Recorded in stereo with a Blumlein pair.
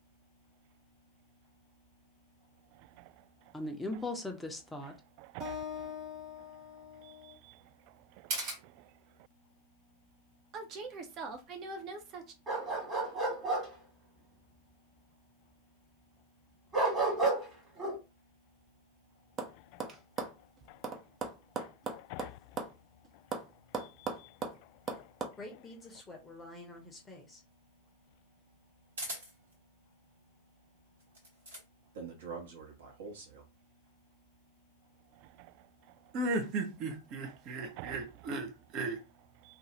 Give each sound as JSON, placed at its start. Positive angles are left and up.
{"t": 3.5, "sound": "a woman speaking", "azimuth_deg": 5, "distance_m": 0.6}
{"t": 5.4, "sound": "a guitar", "azimuth_deg": -30, "distance_m": 1.3}
{"t": 8.3, "sound": "a camera shutter", "azimuth_deg": -45, "distance_m": 1.4}
{"t": 10.5, "sound": "a woman speaking", "azimuth_deg": -35, "distance_m": 0.7}
{"t": 12.5, "sound": "a dog barking", "azimuth_deg": -20, "distance_m": 1.2}
{"t": 19.4, "sound": "tapping", "azimuth_deg": -25, "distance_m": 0.5}
{"t": 25.4, "sound": "a woman speaking", "azimuth_deg": 10, "distance_m": 0.8}
{"t": 29.0, "sound": "a camera shutter", "azimuth_deg": -65, "distance_m": 1.2}
{"t": 31.9, "sound": "a man speaking", "azimuth_deg": -60, "distance_m": 1.0}
{"t": 36.1, "sound": "laughter", "azimuth_deg": -40, "distance_m": 0.7}